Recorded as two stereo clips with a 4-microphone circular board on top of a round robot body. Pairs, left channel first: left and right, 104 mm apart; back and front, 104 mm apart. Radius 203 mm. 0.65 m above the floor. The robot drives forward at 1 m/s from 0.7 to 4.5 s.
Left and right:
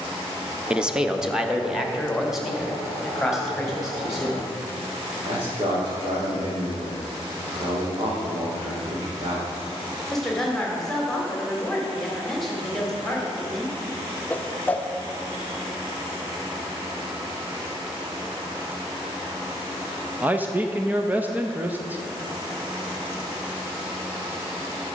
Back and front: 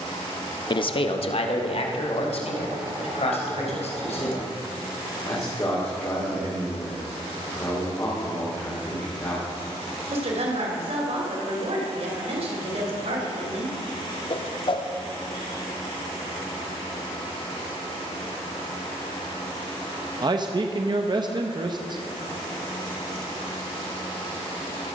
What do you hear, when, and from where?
0.7 s a man speaking: 170° right, 0.8 m; by 4.4 s straight behind, 4.5 m
5.3 s a man speaking: 120° right, 2.5 m
10.1 s a woman speaking: 5° left, 3 m
14.3 s a whoosh: 160° left, 0.9 m
20.2 s a man speaking: 20° right, 0.8 m